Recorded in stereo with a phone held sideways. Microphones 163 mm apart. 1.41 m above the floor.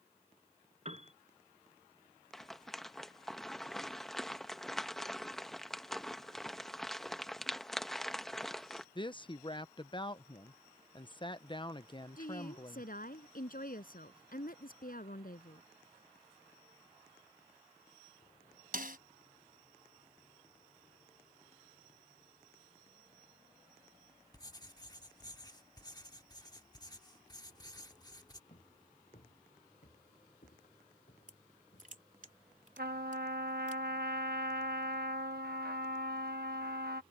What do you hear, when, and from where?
0.8 s a piano: 40° right (ahead or behind)
2.3 s a rattle: centre (ahead or behind)
8.9 s a woman speaking: 30° left (ahead or behind)
12.2 s a woman speaking: 60° left (ahead or behind)
18.7 s a snare drum: 60° right (ahead or behind)
24.3 s writing: 25° left (ahead or behind)
28.5 s footsteps: 55° left (ahead or behind); by 32.0 s 65° left (ahead or behind)
31.3 s crushing: 50° right (ahead or behind)
32.8 s a trumpet: 75° right (ahead or behind)